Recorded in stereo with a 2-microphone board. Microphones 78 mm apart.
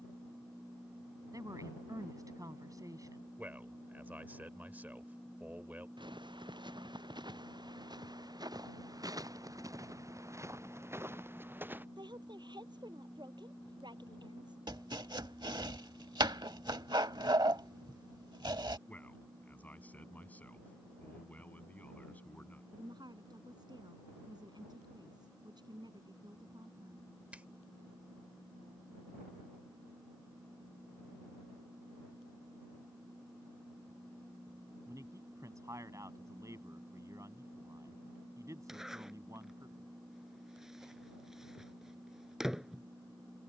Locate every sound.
1.3 s a woman speaking: 45° right (ahead or behind)
3.4 s a man speaking: 20° right (ahead or behind)
6.0 s footsteps: 70° right (ahead or behind); by 11.9 s 25° right (ahead or behind)
12.0 s a woman speaking: 65° right (ahead or behind)
14.7 s chopping: 65° right (ahead or behind)
18.9 s a man speaking: 20° left (ahead or behind)
22.7 s a woman speaking: 60° right (ahead or behind)
27.3 s a finger snap: 15° right (ahead or behind)
34.9 s a man speaking: 45° right (ahead or behind)
38.7 s a zipper: 5° right (ahead or behind)